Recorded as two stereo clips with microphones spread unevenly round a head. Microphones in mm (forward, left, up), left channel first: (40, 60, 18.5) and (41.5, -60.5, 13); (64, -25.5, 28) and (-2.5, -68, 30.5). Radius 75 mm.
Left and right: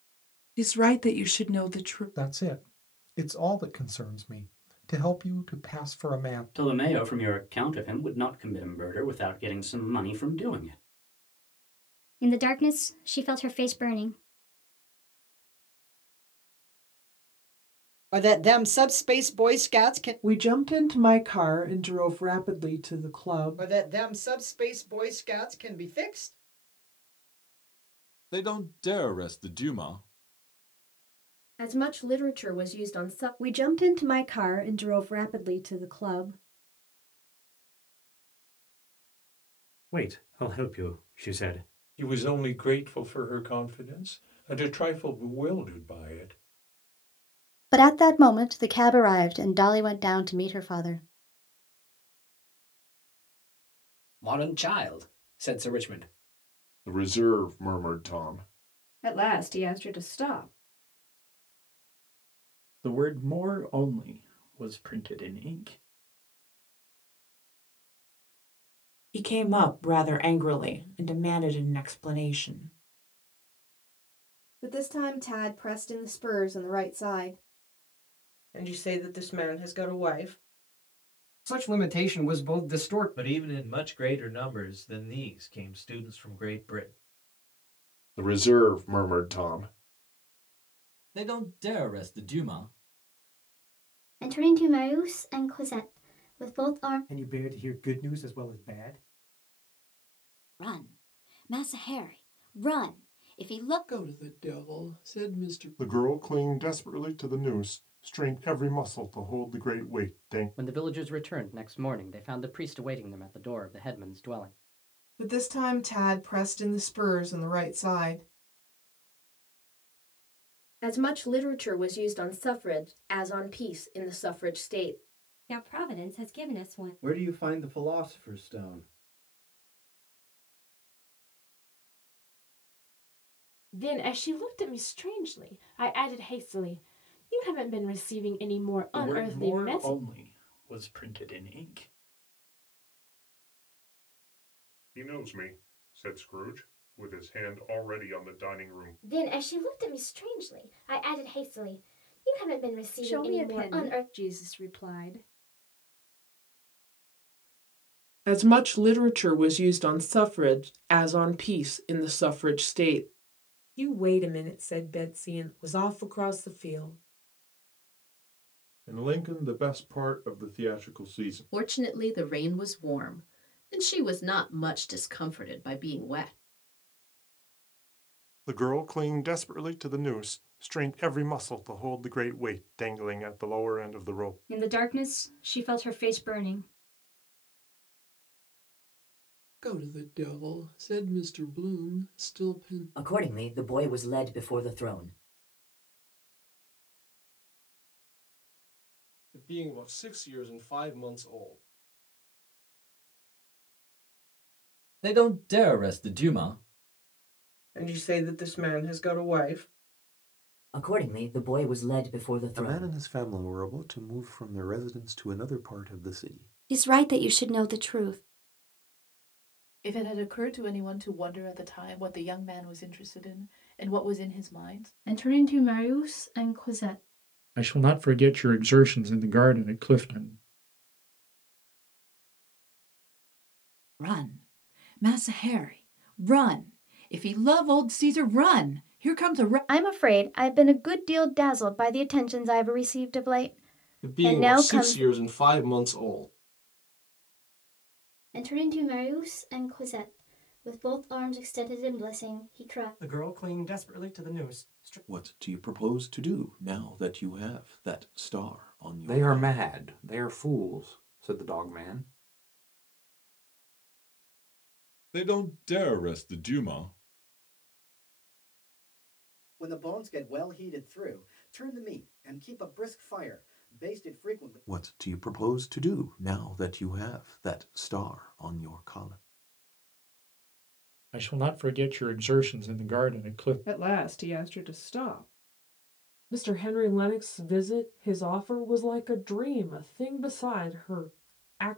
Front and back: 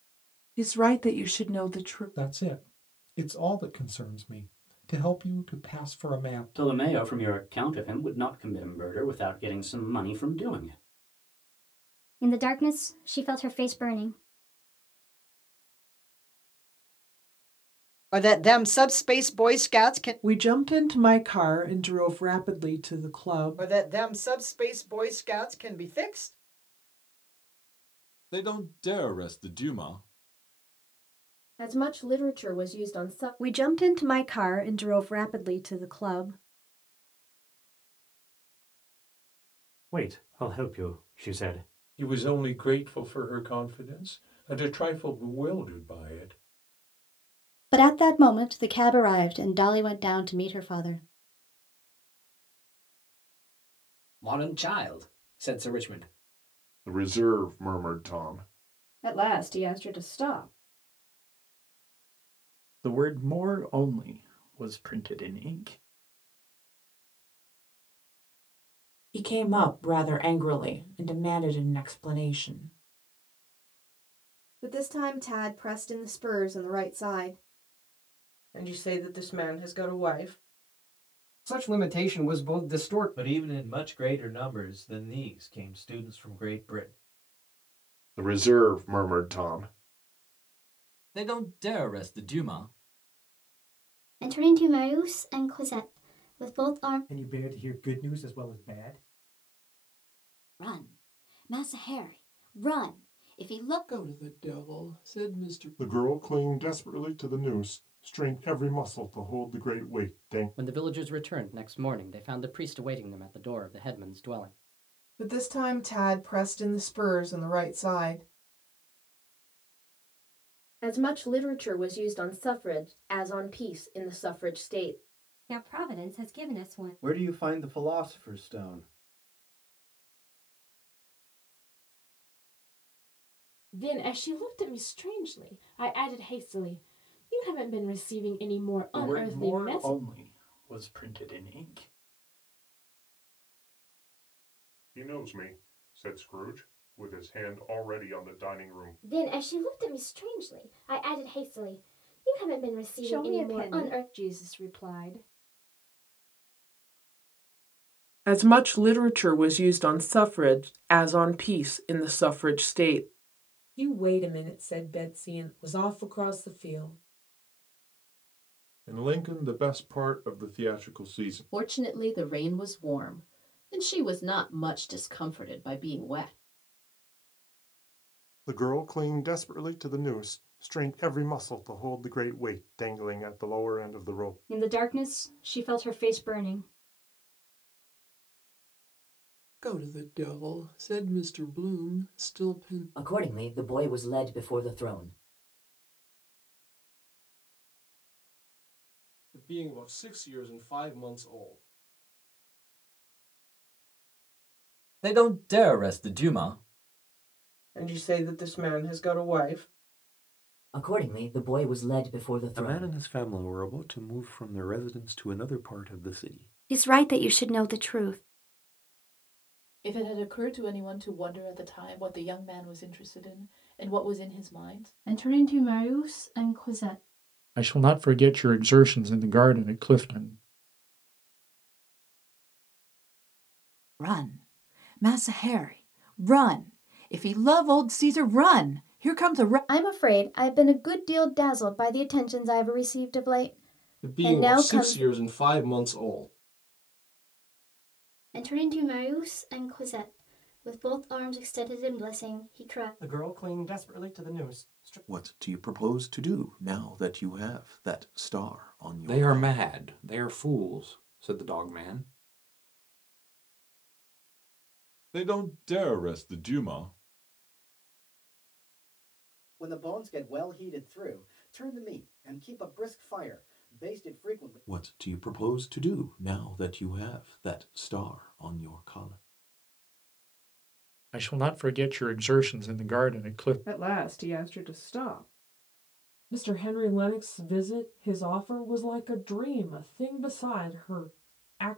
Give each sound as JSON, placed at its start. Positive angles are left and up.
{"t": 0.6, "sound": "a woman speaking", "azimuth_deg": 105, "distance_m": 0.7}
{"t": 2.2, "sound": "a man speaking", "azimuth_deg": 30, "distance_m": 0.9}
{"t": 6.5, "sound": "a man speaking", "azimuth_deg": 55, "distance_m": 1.8}
{"t": 12.2, "sound": "a woman speaking", "azimuth_deg": 95, "distance_m": 0.7}
{"t": 18.1, "sound": "a woman speaking", "azimuth_deg": -50, "distance_m": 0.6}
{"t": 20.2, "sound": "a woman speaking", "azimuth_deg": -150, "distance_m": 0.7}
{"t": 23.6, "sound": "a woman speaking", "azimuth_deg": -85, "distance_m": 1.1}
{"t": 28.3, "sound": "a man speaking", "azimuth_deg": 35, "distance_m": 0.5}
{"t": 31.6, "sound": "a woman speaking", "azimuth_deg": 95, "distance_m": 1.1}
{"t": 33.4, "sound": "a woman speaking", "azimuth_deg": -65, "distance_m": 0.5}
{"t": 39.9, "sound": "a man speaking", "azimuth_deg": 120, "distance_m": 0.7}
{"t": 42.0, "sound": "a man speaking", "azimuth_deg": 65, "distance_m": 1.6}
{"t": 47.7, "sound": "a woman speaking", "azimuth_deg": 30, "distance_m": 0.6}
{"t": 54.2, "sound": "a man speaking", "azimuth_deg": 60, "distance_m": 1.7}
{"t": 56.9, "sound": "a man speaking", "azimuth_deg": 140, "distance_m": 0.6}
{"t": 59.0, "sound": "a woman speaking", "azimuth_deg": 75, "distance_m": 1.2}
{"t": 62.8, "sound": "a man speaking", "azimuth_deg": -130, "distance_m": 0.5}
{"t": 69.1, "sound": "a woman speaking", "azimuth_deg": 60, "distance_m": 1.2}
{"t": 74.6, "sound": "a woman speaking", "azimuth_deg": 150, "distance_m": 0.6}
{"t": 78.5, "sound": "a woman speaking", "azimuth_deg": 55, "distance_m": 1.3}
{"t": 81.5, "sound": "a man speaking", "azimuth_deg": 95, "distance_m": 2.0}
{"t": 83.2, "sound": "a man speaking", "azimuth_deg": 110, "distance_m": 1.2}
{"t": 88.2, "sound": "a man speaking", "azimuth_deg": 135, "distance_m": 0.7}
{"t": 91.2, "sound": "a man speaking", "azimuth_deg": -65, "distance_m": 1.1}
{"t": 94.2, "sound": "a woman speaking", "azimuth_deg": 175, "distance_m": 0.7}
{"t": 97.1, "sound": "a man speaking", "azimuth_deg": 45, "distance_m": 1.4}
{"t": 100.6, "sound": "a woman speaking", "azimuth_deg": 40, "distance_m": 0.7}
{"t": 103.9, "sound": "a woman speaking", "azimuth_deg": 70, "distance_m": 1.4}
{"t": 105.8, "sound": "a man speaking", "azimuth_deg": 35, "distance_m": 1.1}
{"t": 110.6, "sound": "a man speaking", "azimuth_deg": -175, "distance_m": 0.5}
{"t": 115.2, "sound": "a woman speaking", "azimuth_deg": 55, "distance_m": 2.0}
{"t": 120.8, "sound": "a woman speaking", "azimuth_deg": 105, "distance_m": 1.1}
{"t": 125.5, "sound": "a woman speaking", "azimuth_deg": 145, "distance_m": 0.9}
{"t": 127.0, "sound": "a man speaking", "azimuth_deg": -120, "distance_m": 1.1}
{"t": 133.7, "sound": "a woman speaking", "azimuth_deg": 55, "distance_m": 0.9}
{"t": 138.9, "sound": "a man speaking", "azimuth_deg": 70, "distance_m": 1.8}
{"t": 144.9, "sound": "a man speaking", "azimuth_deg": 95, "distance_m": 1.8}
{"t": 149.0, "sound": "a woman speaking", "azimuth_deg": 100, "distance_m": 1.4}
{"t": 153.0, "sound": "a woman speaking", "azimuth_deg": 115, "distance_m": 0.7}
{"t": 158.3, "sound": "a woman speaking", "azimuth_deg": -85, "distance_m": 0.8}
{"t": 163.8, "sound": "a woman speaking", "azimuth_deg": 60, "distance_m": 1.2}
{"t": 168.9, "sound": "a man speaking", "azimuth_deg": -140, "distance_m": 0.6}
{"t": 171.5, "sound": "a woman speaking", "azimuth_deg": 90, "distance_m": 0.9}
{"t": 178.5, "sound": "a man speaking", "azimuth_deg": 0, "distance_m": 0.6}
{"t": 184.5, "sound": "a woman speaking", "azimuth_deg": 100, "distance_m": 1.9}
{"t": 189.6, "sound": "a woman speaking", "azimuth_deg": -90, "distance_m": 1.0}
{"t": 192.9, "sound": "a man speaking", "azimuth_deg": 85, "distance_m": 1.7}
{"t": 199.3, "sound": "a man speaking", "azimuth_deg": 60, "distance_m": 1.8}
{"t": 205.0, "sound": "a man speaking", "azimuth_deg": -80, "distance_m": 1.2}
{"t": 207.8, "sound": "a woman speaking", "azimuth_deg": 90, "distance_m": 1.8}
{"t": 210.7, "sound": "a man speaking", "azimuth_deg": 55, "distance_m": 1.1}
{"t": 212.6, "sound": "a man speaking", "azimuth_deg": -30, "distance_m": 0.6}
{"t": 216.7, "sound": "a woman speaking", "azimuth_deg": -40, "distance_m": 0.5}
{"t": 219.8, "sound": "a woman speaking", "azimuth_deg": 70, "distance_m": 1.6}
{"t": 225.1, "sound": "a woman speaking", "azimuth_deg": 105, "distance_m": 1.4}
{"t": 227.6, "sound": "a man speaking", "azimuth_deg": -115, "distance_m": 0.6}
{"t": 234.0, "sound": "a woman speaking", "azimuth_deg": -95, "distance_m": 0.6}
{"t": 239.7, "sound": "a woman speaking", "azimuth_deg": -5, "distance_m": 0.7}
{"t": 244.0, "sound": "a man speaking", "azimuth_deg": 45, "distance_m": 1.4}
{"t": 248.3, "sound": "a woman speaking", "azimuth_deg": -145, "distance_m": 1.1}
{"t": 253.0, "sound": "a man speaking", "azimuth_deg": 90, "distance_m": 2.0}
{"t": 255.1, "sound": "a man speaking", "azimuth_deg": -120, "distance_m": 0.6}
{"t": 259.1, "sound": "a man speaking", "azimuth_deg": -165, "distance_m": 0.7}
{"t": 265.1, "sound": "a man speaking", "azimuth_deg": 125, "distance_m": 0.5}
{"t": 269.6, "sound": "a man speaking", "azimuth_deg": 85, "distance_m": 1.7}
{"t": 274.7, "sound": "a man speaking", "azimuth_deg": 25, "distance_m": 0.6}
{"t": 281.1, "sound": "a man speaking", "azimuth_deg": -60, "distance_m": 0.8}
{"t": 283.7, "sound": "a woman speaking", "azimuth_deg": 95, "distance_m": 0.5}
{"t": 286.3, "sound": "a woman speaking", "azimuth_deg": 35, "distance_m": 1.0}